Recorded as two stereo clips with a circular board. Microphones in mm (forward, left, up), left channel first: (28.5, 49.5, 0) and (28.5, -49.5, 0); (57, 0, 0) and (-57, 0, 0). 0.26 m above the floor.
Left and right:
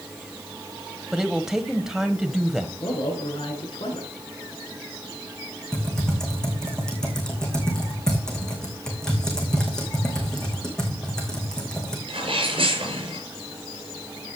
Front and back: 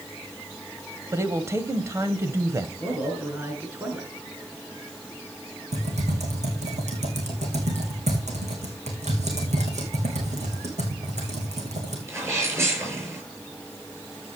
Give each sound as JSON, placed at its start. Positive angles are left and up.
{"t": 1.1, "sound": "a woman speaking", "azimuth_deg": -170, "distance_m": 1.0}
{"t": 2.8, "sound": "a man speaking", "azimuth_deg": 110, "distance_m": 4.0}
{"t": 5.7, "sound": "typing on a keyboard", "azimuth_deg": 175, "distance_m": 4.0}
{"t": 12.1, "sound": "a sneeze", "azimuth_deg": -115, "distance_m": 6.0}